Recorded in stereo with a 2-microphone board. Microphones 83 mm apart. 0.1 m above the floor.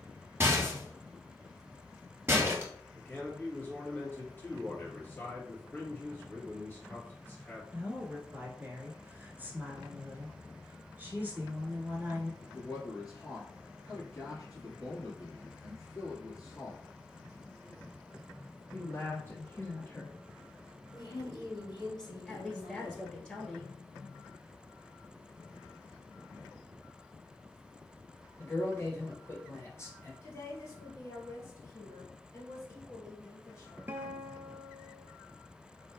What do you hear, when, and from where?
0.4 s a rattle: 30° right (ahead or behind), 1.5 m
3.0 s a man speaking: 20° left (ahead or behind), 1.8 m
7.7 s a woman speaking: 20° right (ahead or behind), 1.2 m
12.4 s a man speaking: 45° left (ahead or behind), 1.8 m
18.7 s a woman speaking: 30° left (ahead or behind), 1.2 m
20.9 s a woman speaking: 55° left (ahead or behind), 2 m
22.3 s a woman speaking: 15° left (ahead or behind), 1.4 m
28.4 s a man speaking: 30° left (ahead or behind), 2.0 m
30.2 s a woman speaking: 35° left (ahead or behind), 2.5 m
33.9 s a guitar: 30° right (ahead or behind), 0.6 m